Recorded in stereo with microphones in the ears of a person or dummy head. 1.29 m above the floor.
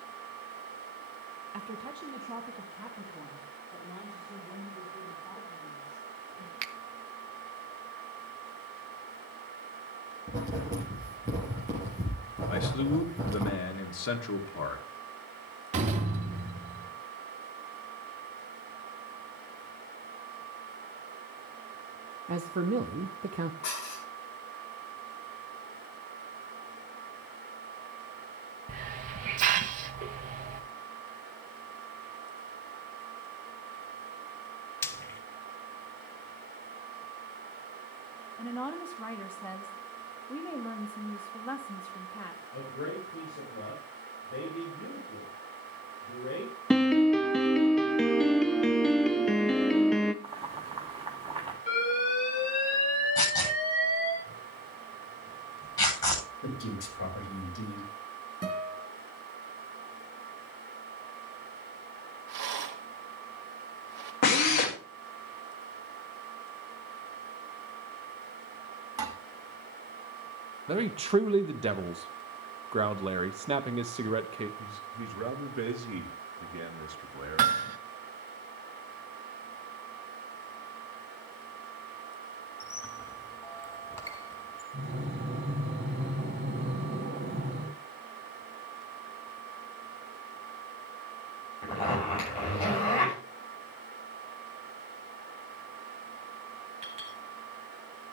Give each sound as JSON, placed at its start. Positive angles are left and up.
{"t": 1.5, "sound": "a woman speaking", "side_deg": -35, "distance_m": 1.0}
{"t": 6.6, "sound": "a finger snap", "side_deg": -35, "distance_m": 1.0}
{"t": 10.3, "sound": "writing", "side_deg": -15, "distance_m": 6.5}
{"t": 12.5, "sound": "a man speaking", "side_deg": 70, "distance_m": 2.0}
{"t": 15.7, "sound": "a door slam", "side_deg": -35, "distance_m": 1.7}
{"t": 22.3, "sound": "a man speaking", "side_deg": -40, "distance_m": 0.8}
{"t": 23.6, "sound": "dishes clattering", "side_deg": 50, "distance_m": 8.5}
{"t": 28.7, "sound": "a hiss", "side_deg": -40, "distance_m": 0.7}
{"t": 34.8, "sound": "frying", "side_deg": 15, "distance_m": 0.8}
{"t": 38.4, "sound": "a woman speaking", "side_deg": 5, "distance_m": 1.7}
{"t": 42.5, "sound": "a man speaking", "side_deg": 55, "distance_m": 5.5}
{"t": 46.7, "sound": "a piano", "side_deg": 0, "distance_m": 0.8}
{"t": 50.2, "sound": "boiling", "side_deg": -25, "distance_m": 2.0}
{"t": 51.7, "sound": "an alarm", "side_deg": 35, "distance_m": 6.5}
{"t": 53.1, "sound": "tearing paper", "side_deg": 15, "distance_m": 9.5}
{"t": 56.4, "sound": "a man speaking", "side_deg": 65, "distance_m": 5.5}
{"t": 58.4, "sound": "a guitar", "side_deg": -25, "distance_m": 3.0}
{"t": 62.3, "sound": "a rattle", "side_deg": -60, "distance_m": 2.0}
{"t": 64.2, "sound": "a drill", "side_deg": 45, "distance_m": 2.0}
{"t": 69.0, "sound": "dishes clattering", "side_deg": -20, "distance_m": 1.0}
{"t": 70.7, "sound": "a man speaking", "side_deg": -25, "distance_m": 0.9}
{"t": 74.6, "sound": "a man speaking", "side_deg": -75, "distance_m": 2.0}
{"t": 77.4, "sound": "hammering", "side_deg": -45, "distance_m": 2.0}
{"t": 82.6, "sound": "a squeak", "side_deg": 10, "distance_m": 0.8}
{"t": 84.7, "sound": "breathing", "side_deg": -55, "distance_m": 5.0}
{"t": 91.6, "sound": "a zipper", "side_deg": 20, "distance_m": 7.5}
{"t": 96.8, "sound": "a clink", "side_deg": -30, "distance_m": 4.0}